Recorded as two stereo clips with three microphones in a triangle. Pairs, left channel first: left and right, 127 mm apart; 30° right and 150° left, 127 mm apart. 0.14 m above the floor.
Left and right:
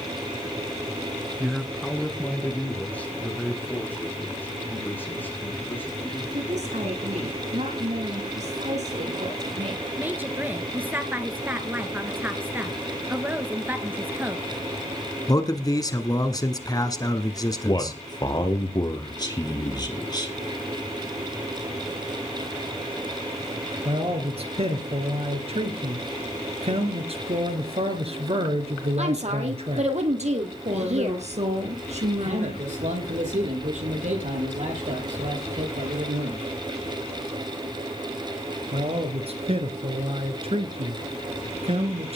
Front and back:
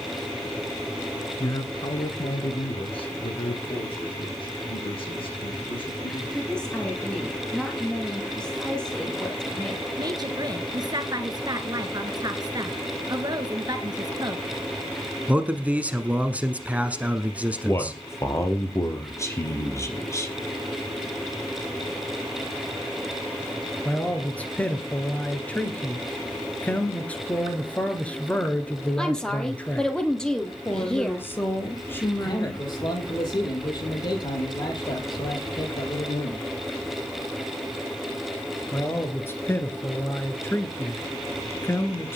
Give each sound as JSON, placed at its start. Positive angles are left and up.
{"t": 1.4, "sound": "a man speaking", "azimuth_deg": -10, "distance_m": 1.2}
{"t": 6.3, "sound": "a woman speaking", "azimuth_deg": -115, "distance_m": 7.5}
{"t": 10.0, "sound": "a woman speaking", "azimuth_deg": -160, "distance_m": 2.0}
{"t": 15.3, "sound": "a man speaking", "azimuth_deg": 85, "distance_m": 1.6}
{"t": 17.6, "sound": "a man speaking", "azimuth_deg": 35, "distance_m": 3.0}
{"t": 23.9, "sound": "a man speaking", "azimuth_deg": -105, "distance_m": 2.5}
{"t": 29.0, "sound": "a woman speaking", "azimuth_deg": -115, "distance_m": 3.5}
{"t": 30.6, "sound": "a woman speaking", "azimuth_deg": -100, "distance_m": 3.5}
{"t": 32.2, "sound": "a man speaking", "azimuth_deg": -85, "distance_m": 5.5}
{"t": 38.7, "sound": "a man speaking", "azimuth_deg": -95, "distance_m": 2.0}